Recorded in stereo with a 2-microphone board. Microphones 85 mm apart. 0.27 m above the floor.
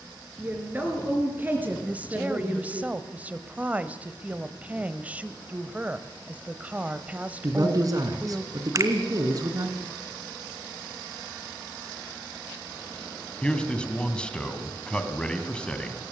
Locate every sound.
0.4 s a woman speaking: 20° right (ahead or behind), 5 m
1.8 s a woman speaking: 15° right (ahead or behind), 1.0 m
7.4 s a man speaking: 45° right (ahead or behind), 2.5 m
8.8 s a finger snap: 40° right (ahead or behind), 1.8 m
13.4 s a man speaking: 10° left (ahead or behind), 2.5 m